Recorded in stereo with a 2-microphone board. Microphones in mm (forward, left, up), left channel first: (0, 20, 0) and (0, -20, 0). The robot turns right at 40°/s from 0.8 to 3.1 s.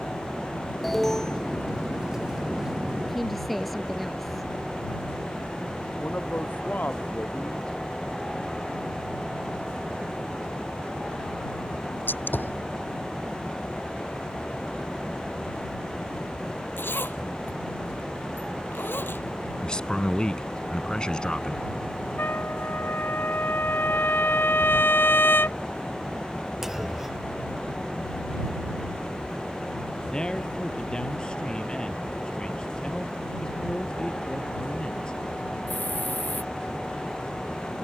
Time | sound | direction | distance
0.8 | an alarm | centre (ahead or behind) | ?
3.1 | a woman speaking | 5° left (ahead or behind) | ?
6.0 | a man speaking | 45° left (ahead or behind) | ?
12.1 | a gunshot | 60° left (ahead or behind) | ?
16.8 | a zipper | 70° left (ahead or behind) | ?
19.6 | a man speaking | 20° left (ahead or behind) | ?
22.2 | a trumpet | 65° left (ahead or behind) | ?
26.6 | a clunk | 10° right (ahead or behind) | ?
30.1 | a man speaking | 20° left (ahead or behind) | ?
35.7 | a hiss | 45° left (ahead or behind) | ?